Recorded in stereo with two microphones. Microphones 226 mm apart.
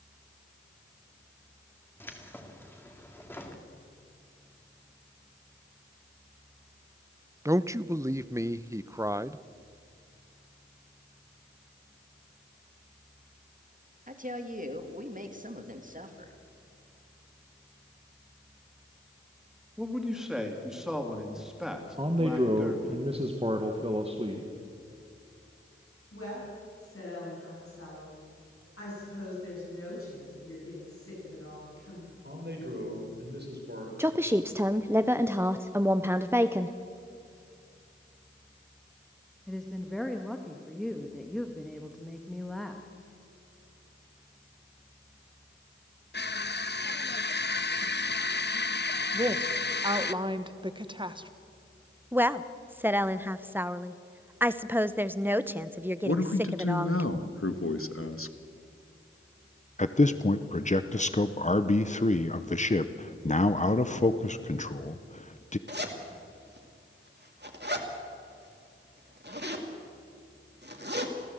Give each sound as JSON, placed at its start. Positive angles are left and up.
{"t": 2.0, "sound": "keys jangling", "side_deg": 10, "distance_m": 2.0}
{"t": 7.5, "sound": "a man speaking", "side_deg": -15, "distance_m": 0.5}
{"t": 14.1, "sound": "a woman speaking", "side_deg": -35, "distance_m": 2.0}
{"t": 19.8, "sound": "a man speaking", "side_deg": 0, "distance_m": 3.0}
{"t": 22.0, "sound": "a man speaking", "side_deg": -25, "distance_m": 1.5}
{"t": 26.1, "sound": "a woman speaking", "side_deg": 75, "distance_m": 10.0}
{"t": 32.2, "sound": "a man speaking", "side_deg": -50, "distance_m": 5.5}
{"t": 34.0, "sound": "a woman speaking", "side_deg": -10, "distance_m": 0.6}
{"t": 39.5, "sound": "a woman speaking", "side_deg": 0, "distance_m": 1.4}
{"t": 46.1, "sound": "crushing", "side_deg": 50, "distance_m": 0.6}
{"t": 49.1, "sound": "a woman speaking", "side_deg": -20, "distance_m": 1.2}
{"t": 52.1, "sound": "a woman speaking", "side_deg": -10, "distance_m": 0.7}
{"t": 56.0, "sound": "a man speaking", "side_deg": 70, "distance_m": 1.4}
{"t": 59.8, "sound": "a man speaking", "side_deg": 30, "distance_m": 0.8}
{"t": 65.7, "sound": "a zipper", "side_deg": -50, "distance_m": 2.0}